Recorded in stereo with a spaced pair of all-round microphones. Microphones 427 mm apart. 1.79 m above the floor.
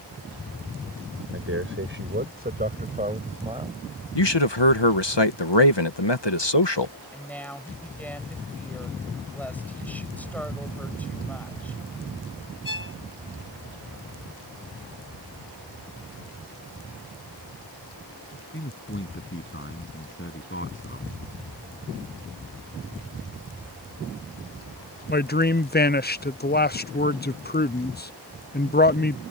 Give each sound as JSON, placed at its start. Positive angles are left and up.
{"t": 1.3, "sound": "a man speaking", "side_deg": -30}
{"t": 4.2, "sound": "a man speaking", "side_deg": 75}
{"t": 7.1, "sound": "a woman speaking", "side_deg": 5}
{"t": 12.7, "sound": "a violin", "side_deg": 30}
{"t": 18.5, "sound": "a man speaking", "side_deg": 25}
{"t": 25.1, "sound": "a man speaking", "side_deg": 25}